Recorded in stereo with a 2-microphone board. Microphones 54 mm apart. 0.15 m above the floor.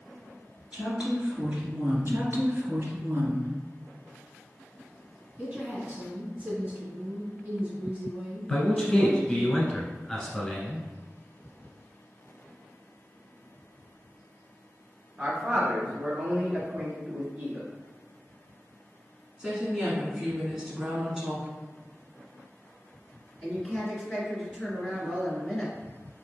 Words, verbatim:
Chapter forty-one. Chapter forty-one. Get your hat, son, said Mister Boone in his breezy way. By which gate do you enter? Asked Valerian. Our fathers were only acquainted with either. Setting young a few minutes to growl and talk. And you can't expect her to turn around all in a minute.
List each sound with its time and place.
0.7 s a woman speaking: 15° right (ahead or behind), 2.0 m
2.1 s a woman speaking: 40° right (ahead or behind), 1.4 m
5.4 s a woman speaking: 25° right (ahead or behind), 1.6 m
8.5 s a man speaking: 10° left (ahead or behind), 1.3 m
15.2 s a man speaking: 20° right (ahead or behind), 1.5 m
19.4 s a woman speaking: 10° right (ahead or behind), 1.2 m
23.4 s a woman speaking: 15° left (ahead or behind), 1.8 m